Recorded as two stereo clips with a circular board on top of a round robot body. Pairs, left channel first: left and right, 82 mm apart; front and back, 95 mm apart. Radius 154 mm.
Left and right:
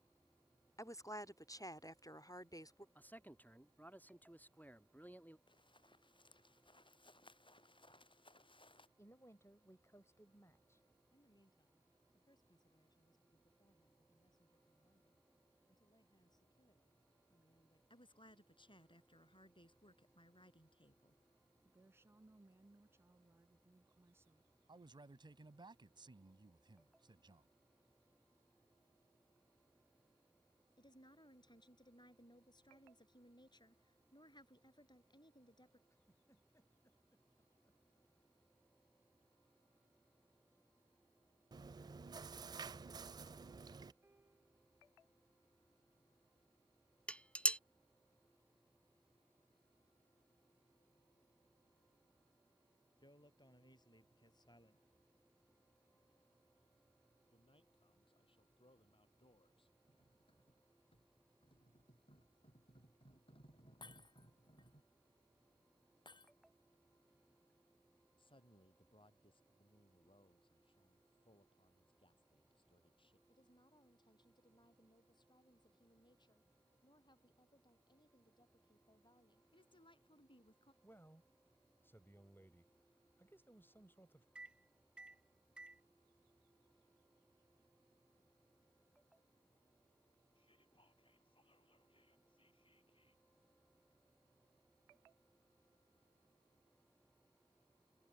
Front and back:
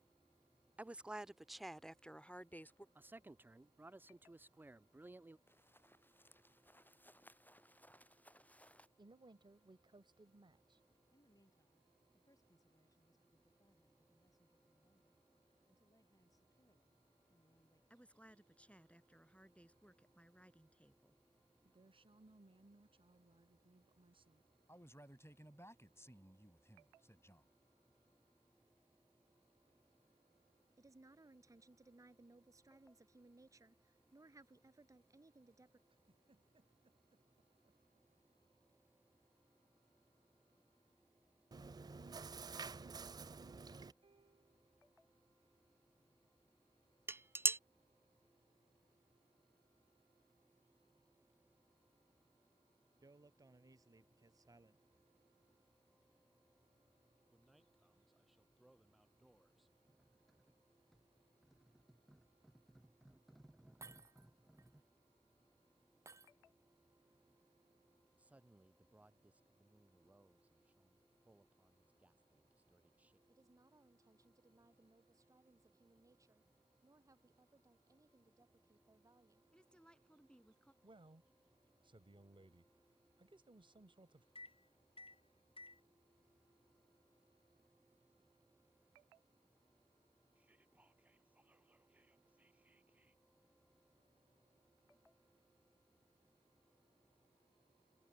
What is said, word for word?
I was glad of a chat after a hard day's work. A second turn brought us into a square, brilliantly... In the winter, we coasted much. In the meantime, the first consideration was to keep the far hand of the messenger from London, and to lay hands securely on the man that... I was glad of a chat after a hard day's work at my writing table. There shall no man nor child ride with me but myself. I was rather taken aback at seeing you with him, said John. It is not our intention to deny the noble strivings of human nature, nor have we ever done anything to deprecate... Joe looked on uneasily but kept silent. When night comes, I shall throw them outdoors. Suddenly, the broad disk of the moon arose and shone full upon his ghastly, distorted shape. It is not our intention to deny the noble strivings of human nature, nor have we ever done anything to deprecate their value. It is delightful to be with... Well, said the young lady, I guess there was some sort of...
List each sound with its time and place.
0.8 s a woman speaking: 110° left; by 2.9 s 65° left
3.0 s a man speaking: 135° left
5.5 s running footsteps: 70° left; by 8.9 s 75° left
9.0 s a woman speaking: 145° left
11.1 s a woman speaking: 55° left
17.9 s a woman speaking: 75° left
21.6 s a woman speaking: 150° right
24.7 s a man speaking: 65° right
30.8 s a woman speaking: 125° left
35.9 s a giggle: 150° left
41.5 s chewing: 130° right
44.0 s a piano: 155° right
47.1 s dishes clattering: 150° left
53.0 s a man speaking: 125° left
57.3 s a man speaking: 90° left
59.9 s cutlery clinking: 90° left
63.8 s breaking glass: 120° left
68.2 s a man speaking: 105° left
73.3 s a woman speaking: 125° left
79.5 s a woman speaking: 80° left
80.8 s a man speaking: 155° left
84.3 s a microwave: 15° right
90.3 s whispering: 105° left